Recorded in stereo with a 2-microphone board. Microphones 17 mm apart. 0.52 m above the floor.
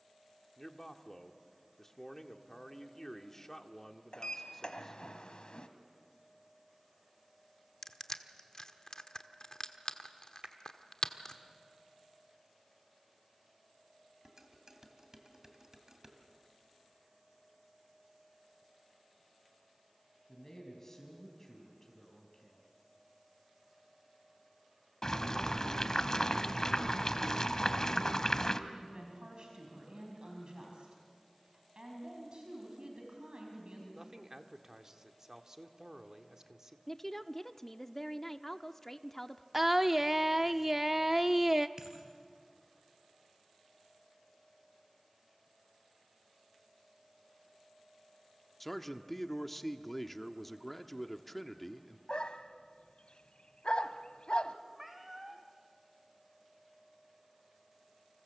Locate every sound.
0.6 s a man speaking: 30° left (ahead or behind), 1.5 m
4.1 s a sliding door: 65° left (ahead or behind), 1.5 m
7.8 s crushing: 45° left (ahead or behind), 1.3 m
10.4 s a finger snap: 60° right (ahead or behind), 1.9 m
14.2 s dishes clattering: 35° right (ahead or behind), 2.5 m
20.3 s a man speaking: 25° left (ahead or behind), 3.5 m
25.0 s boiling: 35° left (ahead or behind), 1.0 m
28.7 s a woman speaking: 65° right (ahead or behind), 4.5 m
33.9 s a man speaking: 25° right (ahead or behind), 1.5 m
36.9 s a woman speaking: 25° left (ahead or behind), 0.7 m
39.5 s singing: 10° right (ahead or behind), 0.6 m
41.8 s a dropped coin: 35° right (ahead or behind), 4 m
48.6 s a man speaking: 15° left (ahead or behind), 1.0 m
52.1 s a dog barking: 85° left, 1.0 m
54.8 s a cat meowing: 20° right (ahead or behind), 2.5 m